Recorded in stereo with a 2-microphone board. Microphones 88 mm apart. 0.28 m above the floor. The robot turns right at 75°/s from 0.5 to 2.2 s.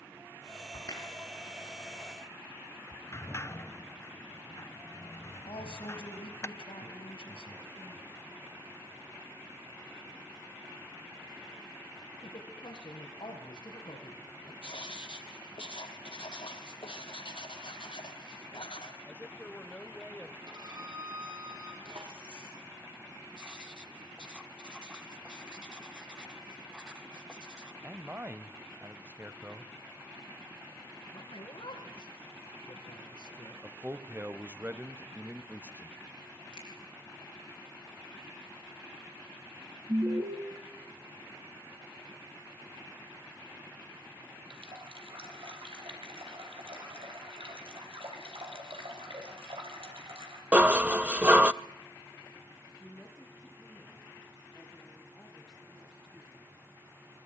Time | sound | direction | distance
0.7 | a crack | 55° left (ahead or behind) | 5.5 m
3.1 | a sliding door | 30° left (ahead or behind) | 0.7 m
5.5 | a man speaking | 80° left | 5 m
12.2 | a woman speaking | 60° left (ahead or behind) | 8 m
14.6 | writing | 70° left (ahead or behind) | 3 m
19.1 | a man speaking | 15° left (ahead or behind) | 1.2 m
20.5 | a violin | 55° right (ahead or behind) | 5 m
21.8 | keys jangling | 70° right (ahead or behind) | 7.5 m
23.4 | writing | 10° right (ahead or behind) | 1.4 m
27.8 | a man speaking | 25° right (ahead or behind) | 1.0 m
31.1 | a man speaking | 70° left (ahead or behind) | 3.5 m
33.6 | a man speaking | 20° right (ahead or behind) | 1.3 m
36.5 | a finger snap | 60° left (ahead or behind) | 9.5 m
39.9 | an alarm | 45° right (ahead or behind) | 3 m
44.5 | a running tap | 75° right (ahead or behind) | 4.5 m
50.5 | dishes clattering | 15° right (ahead or behind) | 0.6 m
52.8 | a woman speaking | 5° left (ahead or behind) | 5 m